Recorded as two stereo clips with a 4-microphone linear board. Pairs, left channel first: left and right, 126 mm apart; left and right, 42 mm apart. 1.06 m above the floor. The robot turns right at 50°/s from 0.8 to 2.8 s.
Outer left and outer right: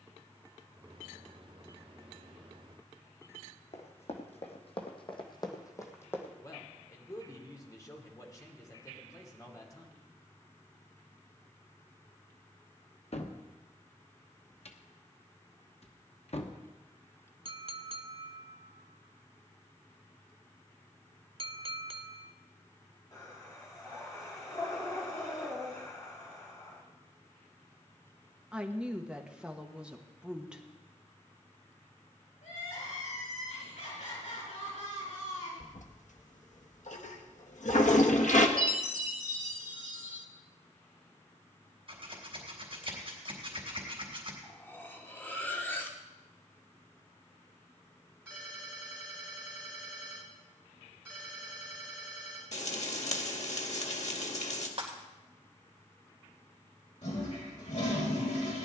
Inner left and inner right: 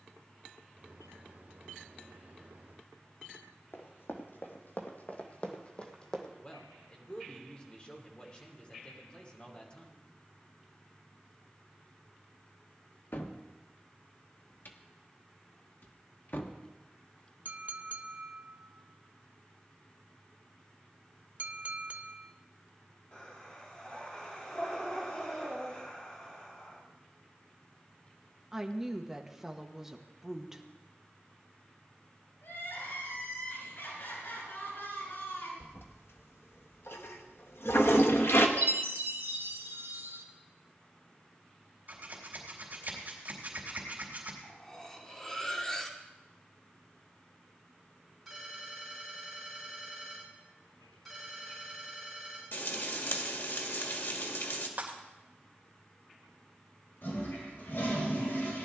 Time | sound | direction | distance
3.7 | running footsteps | 65° left (ahead or behind) | 2.5 m
6.4 | a man speaking | 30° left (ahead or behind) | 2.5 m
13.1 | a cupboard door | 55° left (ahead or behind) | 1.1 m
17.4 | a clink | 45° right (ahead or behind) | 0.7 m
23.1 | breathing | 30° left (ahead or behind) | 2.5 m
28.5 | a woman speaking | 10° right (ahead or behind) | 1.3 m
32.4 | crying | 75° left (ahead or behind) | 4.5 m
35.6 | a toilet flushing | 80° left | 1.1 m
38.6 | a chime | 85° right | 1.3 m
41.9 | scissors | 45° right (ahead or behind) | 3 m
44.4 | cutlery clinking | 15° left (ahead or behind) | 1.3 m
48.2 | a ringtone | 10° left (ahead or behind) | 6.5 m
52.5 | frying | 65° left (ahead or behind) | 1.6 m
54.8 | breaking glass | 50° right (ahead or behind) | 2 m
57.0 | a toilet flushing | 75° left (ahead or behind) | 5 m